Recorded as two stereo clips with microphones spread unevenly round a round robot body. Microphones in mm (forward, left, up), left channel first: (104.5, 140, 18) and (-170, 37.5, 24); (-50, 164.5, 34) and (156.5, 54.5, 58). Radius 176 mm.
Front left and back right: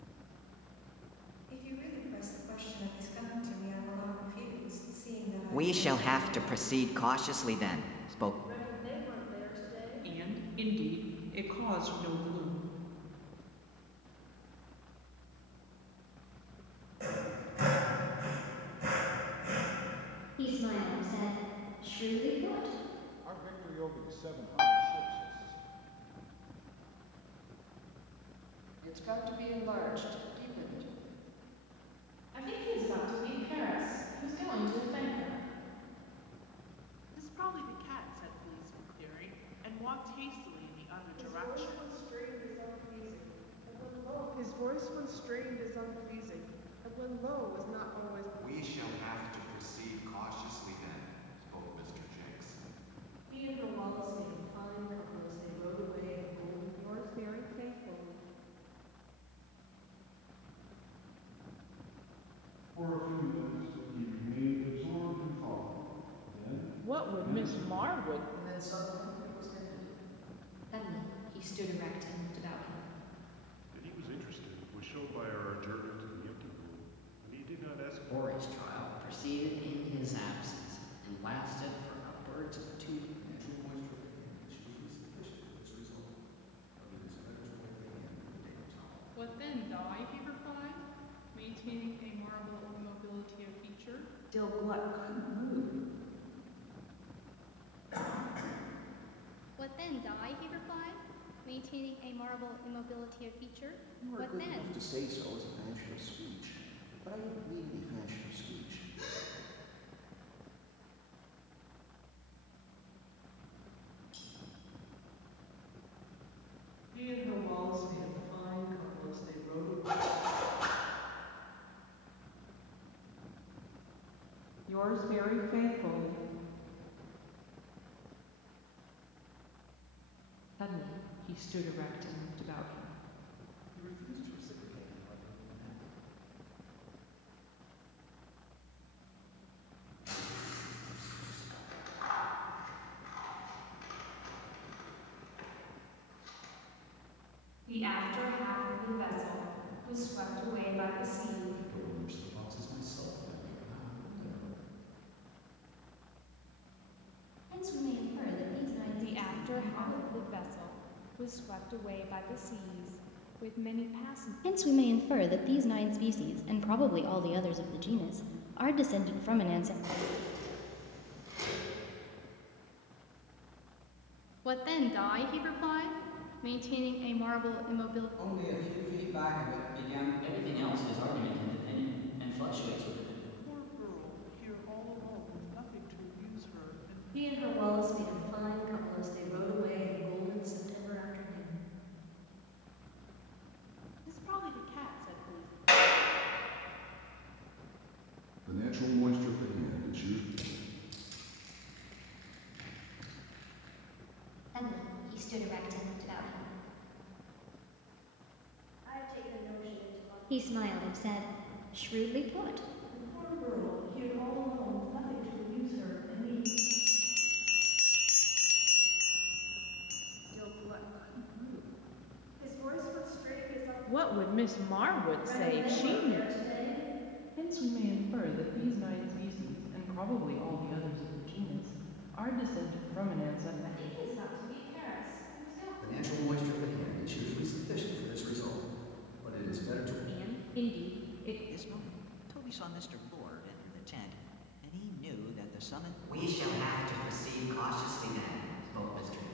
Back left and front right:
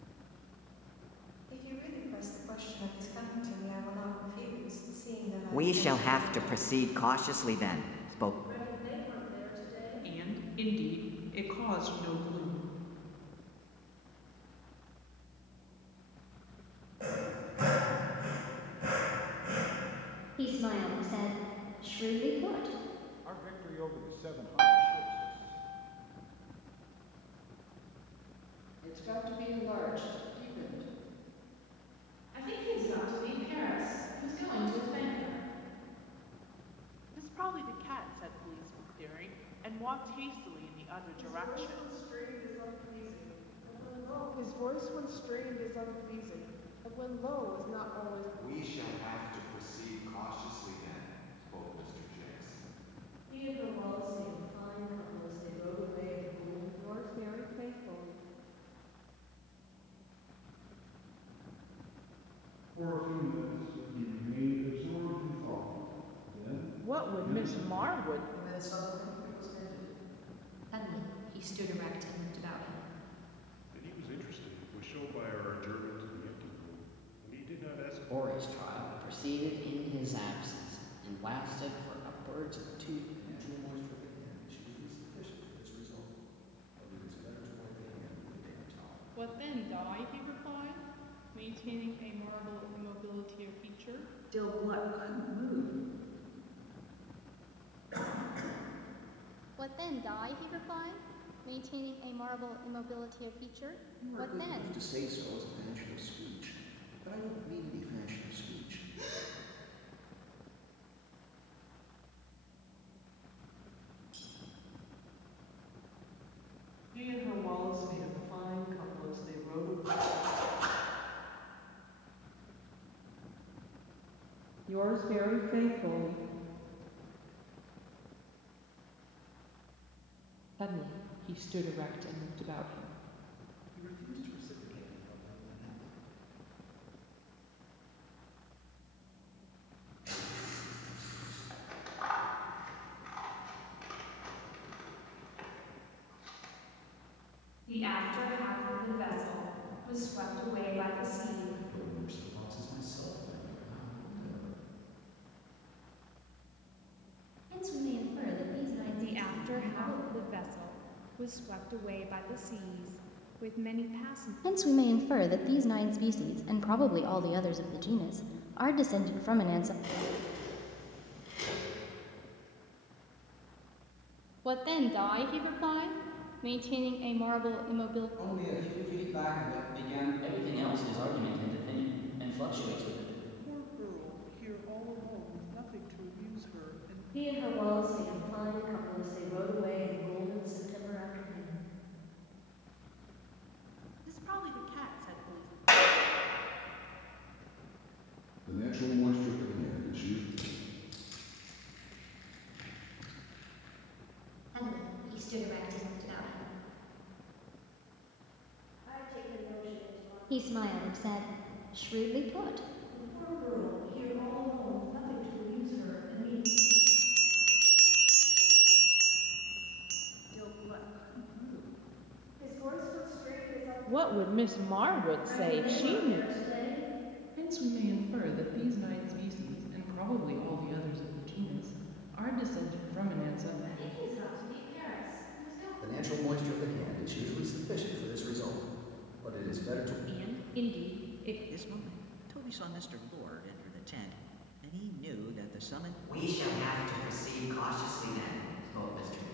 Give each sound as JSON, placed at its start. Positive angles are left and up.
{"t": 1.5, "sound": "a woman speaking", "azimuth_deg": 80, "distance_m": 4.0}
{"t": 5.5, "sound": "a man speaking", "azimuth_deg": 110, "distance_m": 0.7}
{"t": 8.4, "sound": "a woman speaking", "azimuth_deg": 110, "distance_m": 3.0}
{"t": 10.0, "sound": "a woman speaking", "azimuth_deg": 155, "distance_m": 1.5}
{"t": 17.0, "sound": "sawing", "azimuth_deg": -95, "distance_m": 2.0}
{"t": 20.4, "sound": "a woman speaking", "azimuth_deg": 65, "distance_m": 2.0}
{"t": 23.2, "sound": "a man speaking", "azimuth_deg": -110, "distance_m": 1.1}
{"t": 24.6, "sound": "a piano", "azimuth_deg": -15, "distance_m": 0.6}
{"t": 28.8, "sound": "a woman speaking", "azimuth_deg": -150, "distance_m": 1.8}
{"t": 32.3, "sound": "a woman speaking", "azimuth_deg": -85, "distance_m": 3.5}
{"t": 37.2, "sound": "a woman speaking", "azimuth_deg": 60, "distance_m": 1.4}
{"t": 41.2, "sound": "a woman speaking", "azimuth_deg": 135, "distance_m": 4.0}
{"t": 44.4, "sound": "a woman speaking", "azimuth_deg": -170, "distance_m": 1.0}
{"t": 48.4, "sound": "a man speaking", "azimuth_deg": -140, "distance_m": 2.0}
{"t": 53.3, "sound": "a woman speaking", "azimuth_deg": -170, "distance_m": 1.9}
{"t": 56.8, "sound": "a woman speaking", "azimuth_deg": -105, "distance_m": 0.6}
{"t": 62.8, "sound": "a man speaking", "azimuth_deg": 0, "distance_m": 4.0}
{"t": 66.8, "sound": "a woman speaking", "azimuth_deg": -100, "distance_m": 0.6}
{"t": 68.3, "sound": "a woman speaking", "azimuth_deg": 150, "distance_m": 5.0}
{"t": 70.7, "sound": "a woman speaking", "azimuth_deg": -45, "distance_m": 1.6}
{"t": 73.7, "sound": "a man speaking", "azimuth_deg": 180, "distance_m": 1.4}
{"t": 78.1, "sound": "a man speaking", "azimuth_deg": 40, "distance_m": 1.5}
{"t": 83.2, "sound": "a man speaking", "azimuth_deg": 30, "distance_m": 4.5}
{"t": 89.2, "sound": "a woman speaking", "azimuth_deg": 15, "distance_m": 1.2}
{"t": 94.3, "sound": "a woman speaking", "azimuth_deg": -5, "distance_m": 1.9}
{"t": 97.9, "sound": "a cough", "azimuth_deg": 0, "distance_m": 3.5}
{"t": 99.6, "sound": "a woman speaking", "azimuth_deg": 45, "distance_m": 0.8}
{"t": 104.0, "sound": "a man speaking", "azimuth_deg": -80, "distance_m": 1.1}
{"t": 109.0, "sound": "a gasp", "azimuth_deg": 30, "distance_m": 1.8}
{"t": 114.1, "sound": "cutlery clinking", "azimuth_deg": 0, "distance_m": 4.0}
{"t": 116.9, "sound": "a woman speaking", "azimuth_deg": 70, "distance_m": 4.5}
{"t": 119.8, "sound": "a zipper", "azimuth_deg": -70, "distance_m": 1.4}
{"t": 124.7, "sound": "a woman speaking", "azimuth_deg": 25, "distance_m": 1.0}
{"t": 130.6, "sound": "a woman speaking", "azimuth_deg": 40, "distance_m": 0.9}
{"t": 133.8, "sound": "a man speaking", "azimuth_deg": 100, "distance_m": 3.0}
{"t": 140.1, "sound": "writing", "azimuth_deg": 20, "distance_m": 5.0}
{"t": 141.5, "sound": "scissors", "azimuth_deg": 60, "distance_m": 2.5}
{"t": 147.7, "sound": "a woman speaking", "azimuth_deg": 170, "distance_m": 4.5}
{"t": 151.5, "sound": "a man speaking", "azimuth_deg": 180, "distance_m": 4.0}
{"t": 157.5, "sound": "a woman speaking", "azimuth_deg": 20, "distance_m": 4.5}
{"t": 159.0, "sound": "a woman speaking", "azimuth_deg": -20, "distance_m": 0.8}
{"t": 164.4, "sound": "a woman speaking", "azimuth_deg": 85, "distance_m": 0.9}
{"t": 169.8, "sound": "cutlery clinking", "azimuth_deg": 120, "distance_m": 3.0}
{"t": 174.4, "sound": "a woman speaking", "azimuth_deg": 40, "distance_m": 1.0}
{"t": 178.2, "sound": "a man speaking", "azimuth_deg": 90, "distance_m": 5.0}
{"t": 180.2, "sound": "a man speaking", "azimuth_deg": 45, "distance_m": 4.0}
{"t": 183.2, "sound": "a woman speaking", "azimuth_deg": 20, "distance_m": 1.3}
{"t": 187.1, "sound": "a woman speaking", "azimuth_deg": -130, "distance_m": 2.0}
{"t": 194.1, "sound": "a woman speaking", "azimuth_deg": -45, "distance_m": 1.0}
{"t": 195.7, "sound": "a clap", "azimuth_deg": 75, "distance_m": 3.5}
{"t": 198.5, "sound": "a man speaking", "azimuth_deg": -160, "distance_m": 1.0}
{"t": 200.3, "sound": "crushing", "azimuth_deg": 170, "distance_m": 3.0}
{"t": 204.5, "sound": "a woman speaking", "azimuth_deg": -10, "distance_m": 3.5}
{"t": 208.8, "sound": "a woman speaking", "azimuth_deg": -145, "distance_m": 1.6}
{"t": 210.3, "sound": "a woman speaking", "azimuth_deg": -100, "distance_m": 0.7}
{"t": 212.9, "sound": "a woman speaking", "azimuth_deg": -80, "distance_m": 3.5}
{"t": 216.4, "sound": "a bell", "azimuth_deg": -45, "distance_m": 0.5}
{"t": 220.3, "sound": "a woman speaking", "azimuth_deg": 170, "distance_m": 1.5}
{"t": 222.4, "sound": "a woman speaking", "azimuth_deg": -110, "distance_m": 1.6}
{"t": 223.9, "sound": "a woman speaking", "azimuth_deg": 40, "distance_m": 0.7}
{"t": 225.2, "sound": "a woman speaking", "azimuth_deg": -175, "distance_m": 3.0}
{"t": 227.4, "sound": "a woman speaking", "azimuth_deg": -60, "distance_m": 1.4}
{"t": 233.6, "sound": "a woman speaking", "azimuth_deg": 110, "distance_m": 4.5}
{"t": 235.8, "sound": "a man speaking", "azimuth_deg": 45, "distance_m": 3.5}
{"t": 240.1, "sound": "a woman speaking", "azimuth_deg": -55, "distance_m": 1.0}
{"t": 241.5, "sound": "a man speaking", "azimuth_deg": 5, "distance_m": 0.8}
{"t": 246.1, "sound": "a man speaking", "azimuth_deg": 175, "distance_m": 3.5}